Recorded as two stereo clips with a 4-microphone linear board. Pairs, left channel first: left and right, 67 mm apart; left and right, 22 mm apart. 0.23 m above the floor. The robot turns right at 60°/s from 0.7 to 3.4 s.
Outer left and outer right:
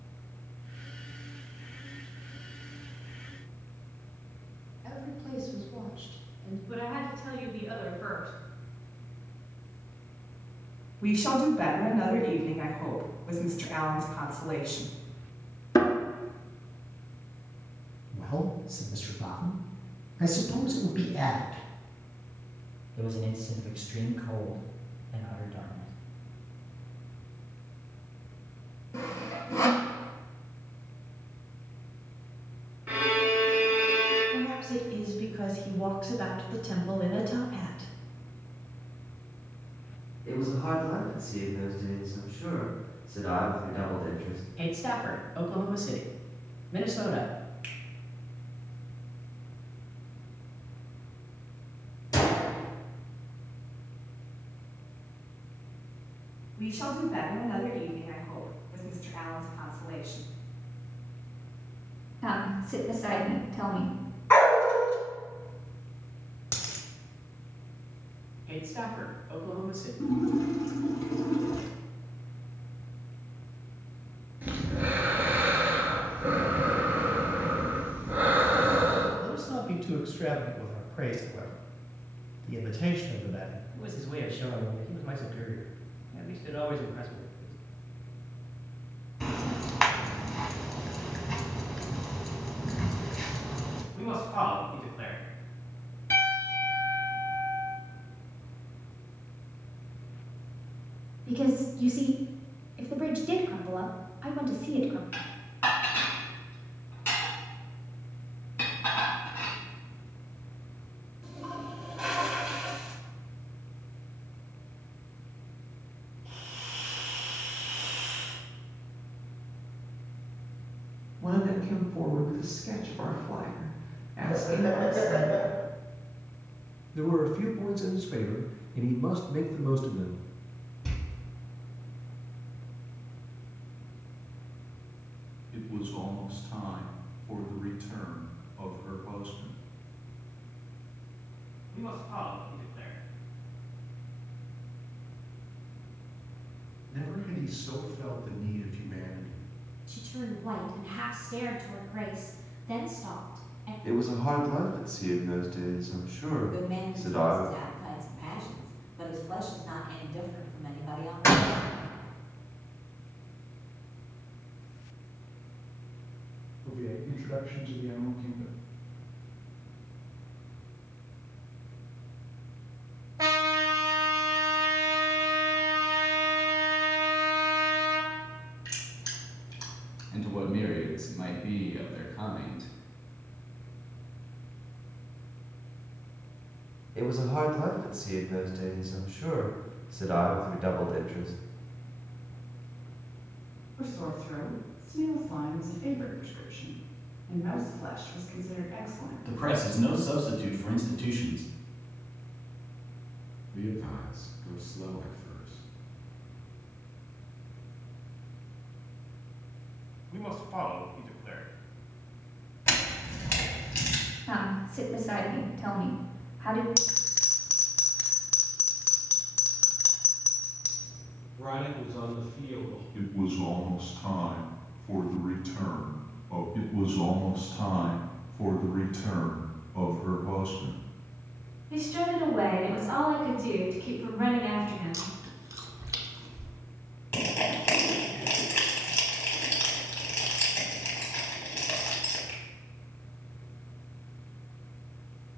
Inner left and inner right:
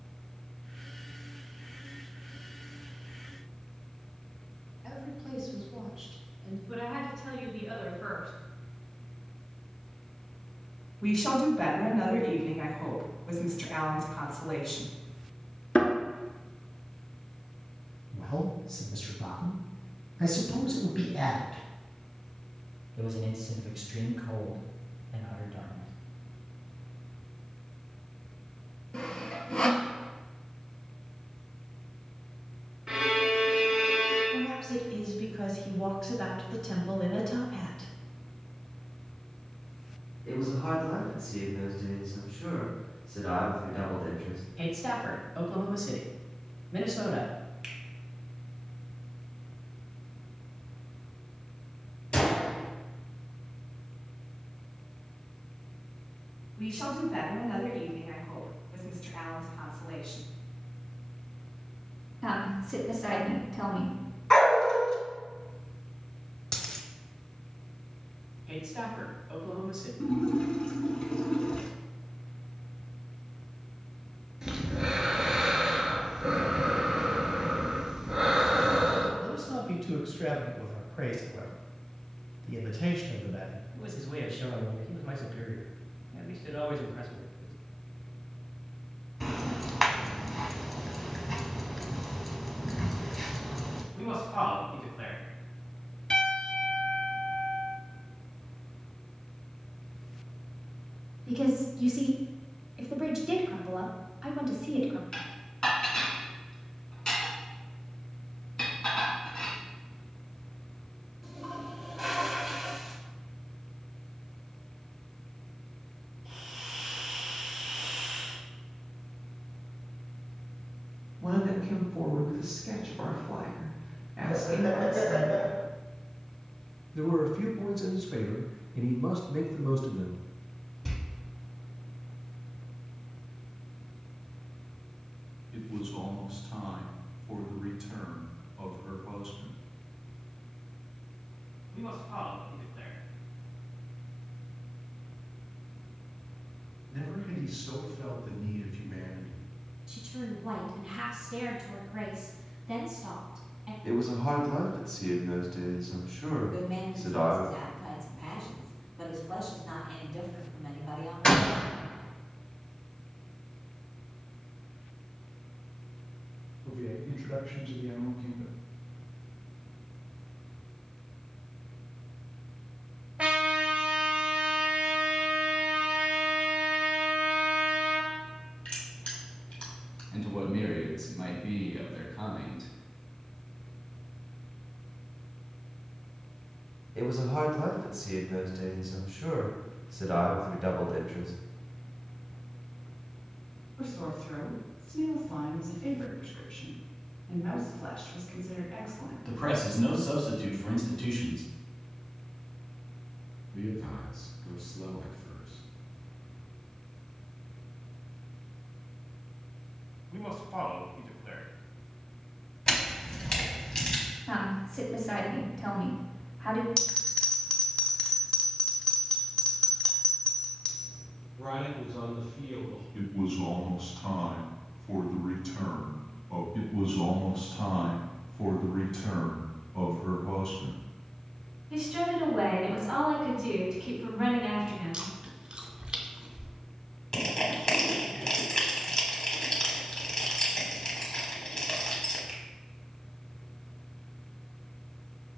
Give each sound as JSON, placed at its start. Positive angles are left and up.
{"t": 4.8, "sound": "a woman speaking", "side_deg": -15, "distance_m": 2.0}
{"t": 6.7, "sound": "a woman speaking", "side_deg": 15, "distance_m": 2.0}
{"t": 11.0, "sound": "a woman speaking", "side_deg": 20, "distance_m": 1.5}
{"t": 15.8, "sound": "a thud", "side_deg": 65, "distance_m": 0.9}
{"t": 18.1, "sound": "a man speaking", "side_deg": 15, "distance_m": 1.2}
{"t": 23.0, "sound": "a man speaking", "side_deg": -15, "distance_m": 1.0}
{"t": 28.9, "sound": "sawing", "side_deg": 50, "distance_m": 0.7}
{"t": 32.9, "sound": "a violin", "side_deg": -25, "distance_m": 1.2}
{"t": 34.3, "sound": "a woman speaking", "side_deg": 20, "distance_m": 1.2}
{"t": 40.2, "sound": "a man speaking", "side_deg": 25, "distance_m": 2.0}
{"t": 44.6, "sound": "a woman speaking", "side_deg": 10, "distance_m": 1.3}
{"t": 47.6, "sound": "a finger snap", "side_deg": -20, "distance_m": 1.0}
{"t": 52.1, "sound": "a gunshot", "side_deg": 70, "distance_m": 1.9}
{"t": 56.6, "sound": "a woman speaking", "side_deg": 40, "distance_m": 1.7}
{"t": 62.2, "sound": "a woman speaking", "side_deg": 5, "distance_m": 2.0}
{"t": 64.3, "sound": "a dog barking", "side_deg": 40, "distance_m": 0.7}
{"t": 66.5, "sound": "a dropped coin", "side_deg": 40, "distance_m": 0.8}
{"t": 68.5, "sound": "a woman speaking", "side_deg": -30, "distance_m": 1.1}
{"t": 70.0, "sound": "a splash", "side_deg": 65, "distance_m": 0.5}
{"t": 74.4, "sound": "breathing", "side_deg": -30, "distance_m": 0.7}
{"t": 79.2, "sound": "a man speaking", "side_deg": 5, "distance_m": 0.9}
{"t": 83.7, "sound": "a man speaking", "side_deg": 25, "distance_m": 1.0}
{"t": 89.2, "sound": "ticking", "side_deg": 10, "distance_m": 0.8}
{"t": 94.0, "sound": "a man speaking", "side_deg": 10, "distance_m": 1.4}
{"t": 96.1, "sound": "a piano", "side_deg": 45, "distance_m": 1.4}
{"t": 101.3, "sound": "a woman speaking", "side_deg": -20, "distance_m": 1.1}
{"t": 105.1, "sound": "dishes clattering", "side_deg": 35, "distance_m": 1.4}
{"t": 111.2, "sound": "a toilet flushing", "side_deg": -5, "distance_m": 0.6}
{"t": 116.2, "sound": "a hiss", "side_deg": 5, "distance_m": 1.8}
{"t": 121.2, "sound": "a woman speaking", "side_deg": -10, "distance_m": 1.1}
{"t": 124.3, "sound": "laughter", "side_deg": 25, "distance_m": 1.9}
{"t": 126.9, "sound": "a man speaking", "side_deg": 10, "distance_m": 0.9}
{"t": 130.8, "sound": "a door slam", "side_deg": 5, "distance_m": 0.9}
{"t": 135.5, "sound": "a man speaking", "side_deg": -20, "distance_m": 1.0}
{"t": 141.7, "sound": "a man speaking", "side_deg": 15, "distance_m": 1.9}
{"t": 146.9, "sound": "a man speaking", "side_deg": 0, "distance_m": 1.5}
{"t": 149.9, "sound": "a woman speaking", "side_deg": -25, "distance_m": 1.4}
{"t": 153.8, "sound": "a man speaking", "side_deg": 15, "distance_m": 1.2}
{"t": 156.4, "sound": "a woman speaking", "side_deg": 5, "distance_m": 2.0}
{"t": 161.2, "sound": "a door slam", "side_deg": 40, "distance_m": 2.0}
{"t": 166.6, "sound": "a man speaking", "side_deg": 25, "distance_m": 1.6}
{"t": 173.2, "sound": "a trumpet", "side_deg": -75, "distance_m": 0.7}
{"t": 178.7, "sound": "crushing", "side_deg": 80, "distance_m": 1.5}
{"t": 180.1, "sound": "a man speaking", "side_deg": 15, "distance_m": 1.4}
{"t": 186.9, "sound": "a man speaking", "side_deg": -15, "distance_m": 1.0}
{"t": 193.8, "sound": "a woman speaking", "side_deg": 50, "distance_m": 2.0}
{"t": 199.2, "sound": "a man speaking", "side_deg": 30, "distance_m": 1.8}
{"t": 203.5, "sound": "a man speaking", "side_deg": 25, "distance_m": 1.5}
{"t": 210.1, "sound": "a man speaking", "side_deg": 10, "distance_m": 0.9}
{"t": 212.7, "sound": "a camera shutter", "side_deg": 40, "distance_m": 1.3}
{"t": 214.3, "sound": "a woman speaking", "side_deg": 25, "distance_m": 1.4}
{"t": 216.8, "sound": "a bell", "side_deg": 40, "distance_m": 0.6}
{"t": 221.4, "sound": "a man speaking", "side_deg": 30, "distance_m": 2.0}
{"t": 222.9, "sound": "a man speaking", "side_deg": 15, "distance_m": 1.7}
{"t": 226.5, "sound": "a man speaking", "side_deg": 20, "distance_m": 1.1}
{"t": 231.7, "sound": "a woman speaking", "side_deg": -35, "distance_m": 1.8}
{"t": 234.9, "sound": "chewing", "side_deg": -60, "distance_m": 0.6}
{"t": 237.1, "sound": "crushing", "side_deg": 35, "distance_m": 1.0}
{"t": 242.3, "sound": "a finger snap", "side_deg": -30, "distance_m": 1.1}